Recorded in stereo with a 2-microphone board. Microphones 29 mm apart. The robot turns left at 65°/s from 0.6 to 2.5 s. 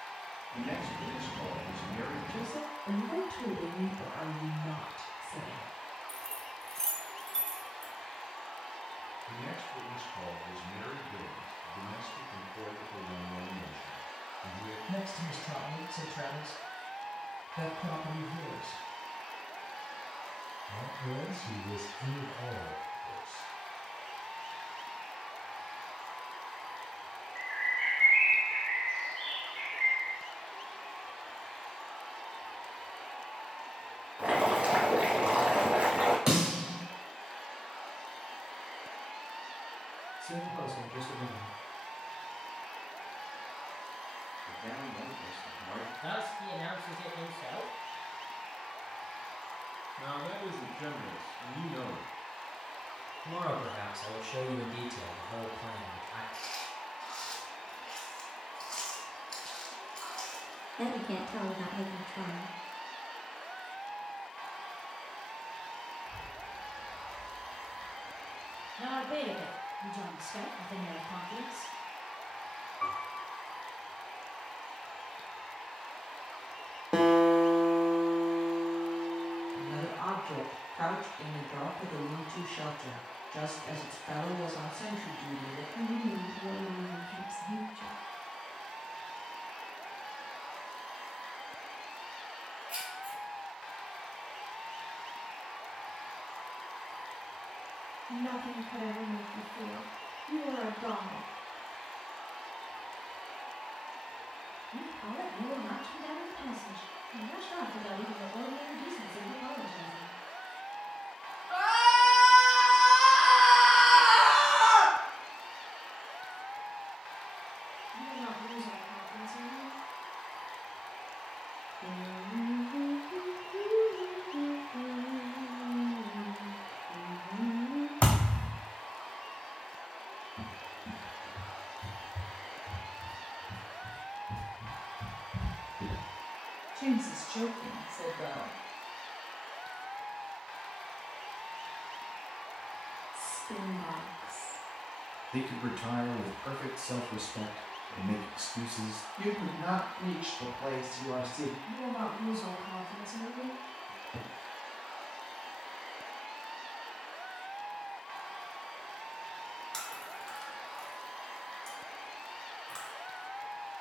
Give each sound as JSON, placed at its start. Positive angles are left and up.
{"t": 0.5, "sound": "a man speaking", "azimuth_deg": -175, "distance_m": 1.6}
{"t": 2.3, "sound": "a woman speaking", "side_deg": 40, "distance_m": 2.0}
{"t": 6.1, "sound": "keys jangling", "side_deg": 25, "distance_m": 0.6}
{"t": 9.3, "sound": "a man speaking", "side_deg": 40, "distance_m": 1.8}
{"t": 14.9, "sound": "a man speaking", "side_deg": 40, "distance_m": 1.9}
{"t": 20.7, "sound": "a man speaking", "side_deg": 50, "distance_m": 2.0}
{"t": 27.4, "sound": "a bird", "side_deg": 50, "distance_m": 1.9}
{"t": 34.2, "sound": "boiling", "side_deg": -80, "distance_m": 1.0}
{"t": 36.3, "sound": "a snare drum", "side_deg": -30, "distance_m": 1.7}
{"t": 40.2, "sound": "a man speaking", "side_deg": 35, "distance_m": 1.9}
{"t": 44.5, "sound": "a man speaking", "side_deg": 20, "distance_m": 1.5}
{"t": 46.0, "sound": "a man speaking", "side_deg": 25, "distance_m": 1.1}
{"t": 50.0, "sound": "a man speaking", "side_deg": 25, "distance_m": 1.3}
{"t": 53.2, "sound": "a man speaking", "side_deg": -20, "distance_m": 0.9}
{"t": 56.3, "sound": "chewing", "side_deg": 30, "distance_m": 0.9}
{"t": 60.8, "sound": "a woman speaking", "side_deg": 25, "distance_m": 1.0}
{"t": 66.1, "sound": "a child speaking", "side_deg": 10, "distance_m": 1.0}
{"t": 68.8, "sound": "a woman speaking", "side_deg": -10, "distance_m": 1.2}
{"t": 72.8, "sound": "a piano", "side_deg": 55, "distance_m": 0.6}
{"t": 76.9, "sound": "a guitar", "side_deg": -25, "distance_m": 0.5}
{"t": 79.5, "sound": "a woman speaking", "side_deg": 50, "distance_m": 2.0}
{"t": 85.8, "sound": "a woman speaking", "side_deg": -55, "distance_m": 2.0}
{"t": 92.7, "sound": "keys jangling", "side_deg": -55, "distance_m": 2.0}
{"t": 98.1, "sound": "a woman speaking", "side_deg": -15, "distance_m": 1.5}
{"t": 104.7, "sound": "a woman speaking", "side_deg": 35, "distance_m": 1.1}
{"t": 111.5, "sound": "a shout", "side_deg": 5, "distance_m": 1.4}
{"t": 117.9, "sound": "a woman speaking", "side_deg": 30, "distance_m": 1.4}
{"t": 121.8, "sound": "singing", "side_deg": 70, "distance_m": 1.4}
{"t": 128.0, "sound": "a thud", "side_deg": 60, "distance_m": 1.3}
{"t": 130.4, "sound": "a cupboard door", "side_deg": -25, "distance_m": 2.5}
{"t": 136.8, "sound": "a woman speaking", "side_deg": -20, "distance_m": 1.1}
{"t": 143.1, "sound": "a woman speaking", "side_deg": 15, "distance_m": 1.5}
{"t": 145.3, "sound": "a man speaking", "side_deg": -35, "distance_m": 1.2}
{"t": 149.2, "sound": "a woman speaking", "side_deg": -50, "distance_m": 2.0}
{"t": 151.7, "sound": "a woman speaking", "side_deg": 50, "distance_m": 2.0}
{"t": 153.9, "sound": "a cupboard door", "side_deg": -35, "distance_m": 0.8}
{"t": 159.7, "sound": "chewing", "side_deg": 25, "distance_m": 0.9}